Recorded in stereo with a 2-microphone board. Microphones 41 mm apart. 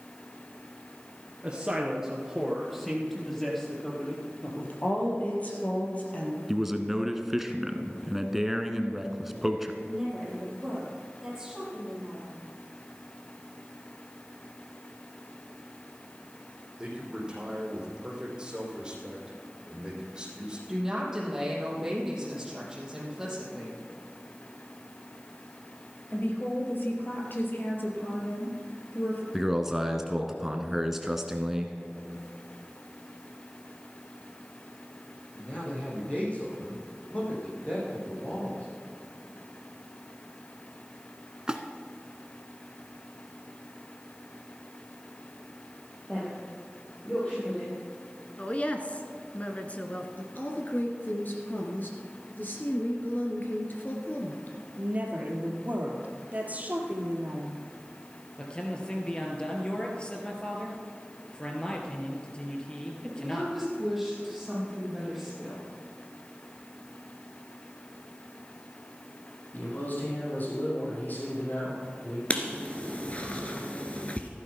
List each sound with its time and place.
1.4 s a man speaking: 20° right (ahead or behind), 1.9 m; by 4.2 s 25° left (ahead or behind), 3.5 m
4.4 s a woman speaking: 35° left (ahead or behind), 3.5 m
6.5 s a man speaking: 5° right (ahead or behind), 1.1 m
9.8 s a woman speaking: 15° right (ahead or behind), 5 m
16.8 s a man speaking: 20° right (ahead or behind), 4.5 m
20.7 s a woman speaking: 15° right (ahead or behind), 4.5 m
26.1 s a woman speaking: 50° left (ahead or behind), 3 m
29.3 s a man speaking: 5° right (ahead or behind), 1.1 m
35.4 s a man speaking: 35° left (ahead or behind), 6 m
41.5 s a splash: 20° right (ahead or behind), 1.0 m
46.1 s a woman speaking: 35° left (ahead or behind), 4 m
48.4 s a woman speaking: 35° left (ahead or behind), 1.3 m
50.2 s a woman speaking: 50° left (ahead or behind), 2.0 m
54.8 s a woman speaking: 35° right (ahead or behind), 2.5 m
58.4 s a man speaking: 25° left (ahead or behind), 2.5 m
63.0 s a woman speaking: 5° right (ahead or behind), 5.5 m
69.5 s a man speaking: 45° left (ahead or behind), 4 m
72.3 s writing: 30° left (ahead or behind), 2 m